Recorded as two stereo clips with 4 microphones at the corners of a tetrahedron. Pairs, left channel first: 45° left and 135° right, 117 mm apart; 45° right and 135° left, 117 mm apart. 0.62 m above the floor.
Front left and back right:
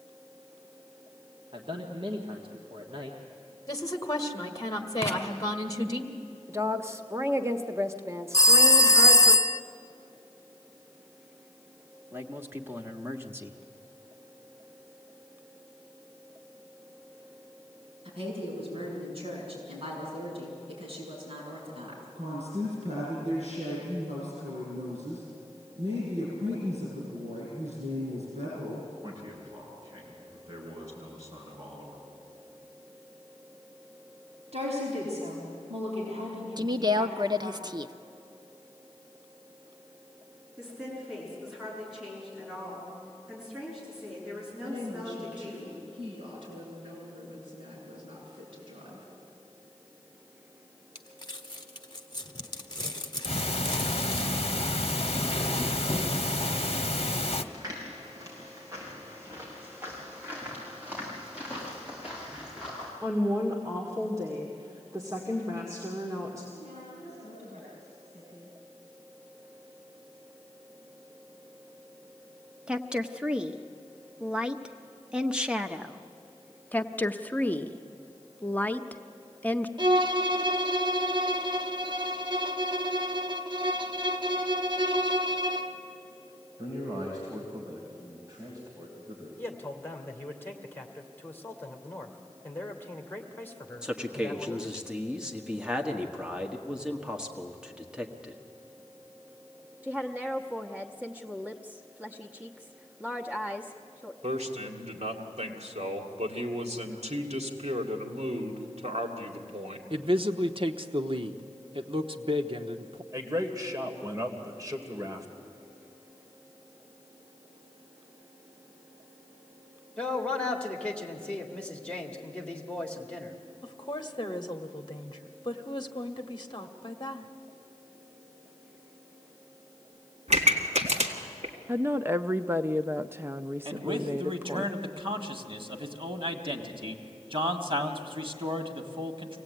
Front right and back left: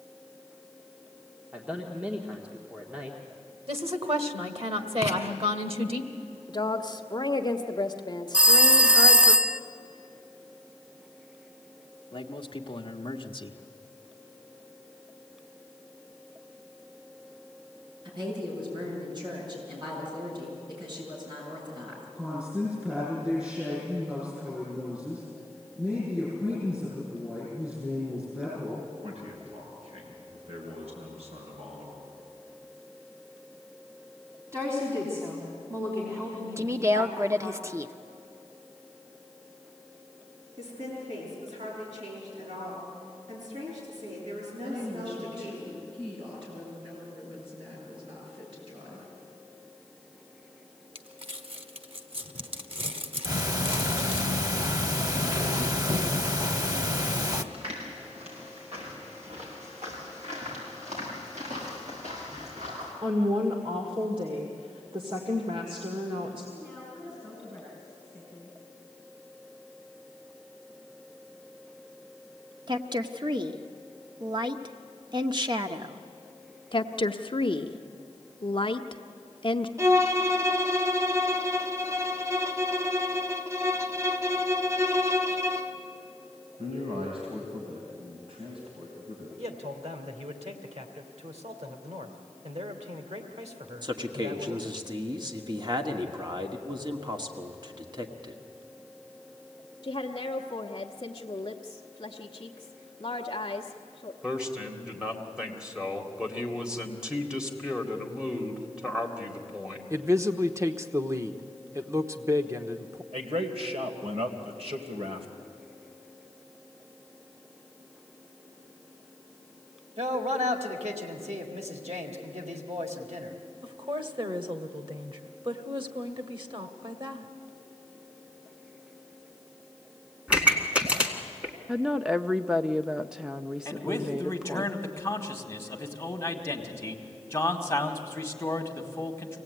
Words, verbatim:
I've done it many times before at night. This is a question I cannot say I have gone into deep. The dog sprang against the breastband, strained hard for... Like most people in an emergency. Hypatia was murdered in church and by the clergy because she was not orthodox. Constance patted their shaggy mouse-colored noses, made the acquaintance of the boy whose name was Beppo. Twenty o'clock came. There was no sign of Oliver. Darcy did so. Mulligan helped. Jimmy Dale gritted his teeth. His thin face was hardly changed at all, and strange to say, there was no smell of chew. He ought to have known that Lynn's nag was not fit to drive. On one awful day, the second master announced, "Now, let us go to breakfast," said he. Chapter three, Light and Shadow. Chapter three, Light and... Then your eyes toward Quebec and the transport of the village. He had told them that he would take the captive to a sultan of the north, and there obtain a great price for her. Such occasions as these, if he had any pride, it was impossible to detect it. She had a narrow forehead, sensual lips, fleshy cheeks, large eyes, short... Thurston did not think so, but he was in too dispirited a mood to argue the point. It visibly takes the lead. It looks big and important. A great shout went up that shook the rafter. Joe, run out to the kitchen and see if Missus James can give these boys some dinner. Of course there is a little danger, but who is going to be stopped by that? Had not everybody about town recently... And with the return of the consciousness of his own identity, John Silence was restored to the full control...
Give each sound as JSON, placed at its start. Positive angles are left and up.
{"t": 1.5, "sound": "a man speaking", "azimuth_deg": -150, "distance_m": 1.4}
{"t": 3.7, "sound": "a woman speaking", "azimuth_deg": 100, "distance_m": 1.6}
{"t": 5.0, "sound": "writing", "azimuth_deg": 110, "distance_m": 2.0}
{"t": 6.5, "sound": "a woman speaking", "azimuth_deg": -75, "distance_m": 1.2}
{"t": 8.3, "sound": "a phone ringing", "azimuth_deg": 65, "distance_m": 0.7}
{"t": 12.1, "sound": "a man speaking", "azimuth_deg": -70, "distance_m": 1.1}
{"t": 18.1, "sound": "a woman speaking", "azimuth_deg": -175, "distance_m": 7.5}
{"t": 22.1, "sound": "a woman speaking", "azimuth_deg": -145, "distance_m": 8.5}
{"t": 29.0, "sound": "a man speaking", "azimuth_deg": 165, "distance_m": 6.5}
{"t": 34.5, "sound": "a woman speaking", "azimuth_deg": -160, "distance_m": 4.0}
{"t": 36.6, "sound": "a woman speaking", "azimuth_deg": -170, "distance_m": 0.7}
{"t": 40.6, "sound": "a woman speaking", "azimuth_deg": 140, "distance_m": 7.5}
{"t": 44.6, "sound": "a woman speaking", "azimuth_deg": 180, "distance_m": 8.0}
{"t": 51.0, "sound": "crumpling", "azimuth_deg": 95, "distance_m": 1.1}
{"t": 53.2, "sound": "ticking", "azimuth_deg": 80, "distance_m": 1.1}
{"t": 57.5, "sound": "footsteps", "azimuth_deg": 165, "distance_m": 7.5}
{"t": 63.0, "sound": "a woman speaking", "azimuth_deg": 165, "distance_m": 2.0}
{"t": 66.5, "sound": "a woman speaking", "azimuth_deg": -150, "distance_m": 6.5}
{"t": 72.7, "sound": "a woman speaking", "azimuth_deg": 145, "distance_m": 1.0}
{"t": 76.7, "sound": "a woman speaking", "azimuth_deg": -25, "distance_m": 0.8}
{"t": 79.8, "sound": "a violin", "azimuth_deg": -170, "distance_m": 1.3}
{"t": 86.6, "sound": "a man speaking", "azimuth_deg": 170, "distance_m": 3.5}
{"t": 89.4, "sound": "a man speaking", "azimuth_deg": 115, "distance_m": 2.5}
{"t": 93.8, "sound": "a man speaking", "azimuth_deg": 145, "distance_m": 1.4}
{"t": 99.8, "sound": "a woman speaking", "azimuth_deg": -60, "distance_m": 1.0}
{"t": 104.2, "sound": "a man speaking", "azimuth_deg": -145, "distance_m": 2.5}
{"t": 109.9, "sound": "a man speaking", "azimuth_deg": -165, "distance_m": 1.1}
{"t": 113.1, "sound": "a man speaking", "azimuth_deg": 165, "distance_m": 2.5}
{"t": 120.0, "sound": "a man speaking", "azimuth_deg": 125, "distance_m": 2.0}
{"t": 123.6, "sound": "a woman speaking", "azimuth_deg": 90, "distance_m": 1.3}
{"t": 130.3, "sound": "a pop", "azimuth_deg": -145, "distance_m": 1.9}
{"t": 131.7, "sound": "a woman speaking", "azimuth_deg": -155, "distance_m": 0.6}
{"t": 133.7, "sound": "a man speaking", "azimuth_deg": -110, "distance_m": 1.8}